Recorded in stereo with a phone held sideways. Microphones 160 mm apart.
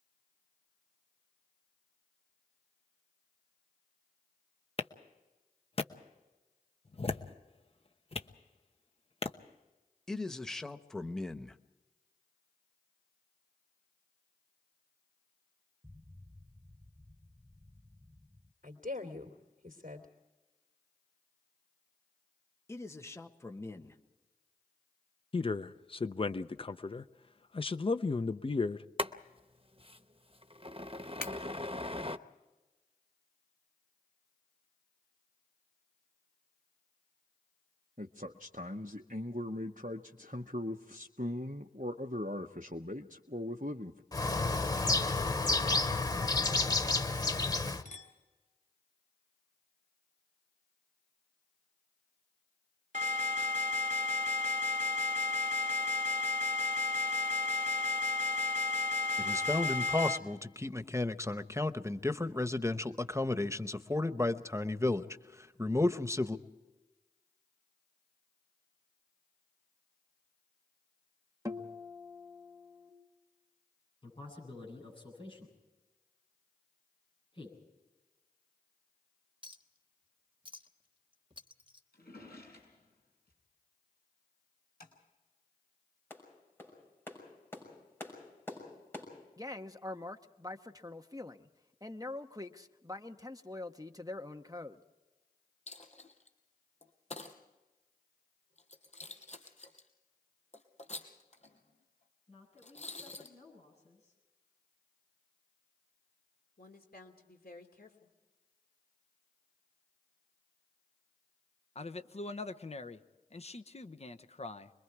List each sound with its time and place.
4.8 s a clap: 40° left (ahead or behind), 1.0 m
10.1 s a man speaking: 5° left (ahead or behind), 0.9 m
15.8 s an explosion: 20° right (ahead or behind), 0.5 m
18.6 s a woman speaking: 60° right (ahead or behind), 3 m
22.7 s a man speaking: 15° left (ahead or behind), 1.4 m
25.3 s a man speaking: 35° left (ahead or behind), 0.6 m
29.0 s boiling: 35° right (ahead or behind), 0.8 m
31.2 s breaking glass: 75° left (ahead or behind), 2.5 m
38.0 s a man speaking: 60° right (ahead or behind), 0.8 m
44.1 s a bird: 25° left (ahead or behind), 1.1 m
47.9 s a clink: 55° left (ahead or behind), 3 m
52.9 s an alarm: 55° right (ahead or behind), 2.5 m
59.2 s a man speaking: 20° right (ahead or behind), 0.8 m
71.5 s a guitar: 25° right (ahead or behind), 1.6 m
74.0 s a man speaking: 35° left (ahead or behind), 9.5 m
79.4 s a clink: 30° right (ahead or behind), 1.2 m
81.9 s a drawer: 80° left, 7 m
84.8 s tapping: 75° left (ahead or behind), 4 m
86.1 s a clap: 15° left (ahead or behind), 6 m
89.4 s a man speaking: 25° right (ahead or behind), 1.0 m
95.7 s a dropped coin: 45° left (ahead or behind), 2.5 m
102.3 s a woman speaking: 45° left (ahead or behind), 9.5 m
106.6 s a woman speaking: 85° left, 3 m
111.8 s a man speaking: 45° left (ahead or behind), 1.0 m